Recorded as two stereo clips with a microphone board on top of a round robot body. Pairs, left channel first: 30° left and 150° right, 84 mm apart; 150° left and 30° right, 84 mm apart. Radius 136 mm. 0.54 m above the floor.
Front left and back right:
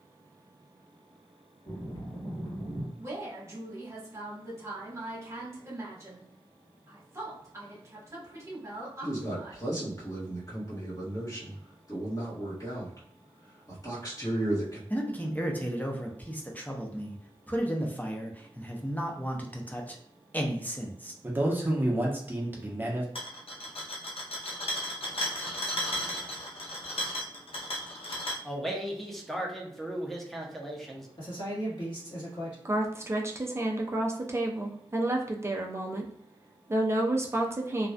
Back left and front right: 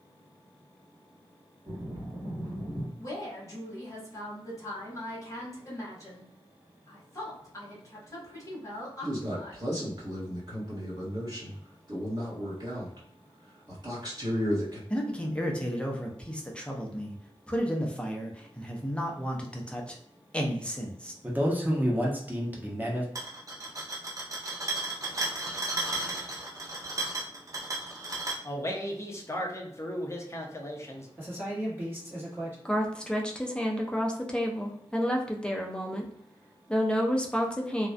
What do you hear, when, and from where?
1.7 s breathing: 5° right, 1.4 m
3.0 s a woman speaking: 175° left, 1.3 m
9.0 s a man speaking: 10° right, 1.8 m
14.9 s a man speaking: 85° left, 0.7 m
21.2 s a man speaking: 90° right, 0.8 m
23.1 s a rattle: 20° left, 0.5 m
28.4 s a man speaking: 115° left, 0.7 m
31.2 s a man speaking: 30° left, 1.6 m
32.6 s a woman speaking: 140° right, 0.6 m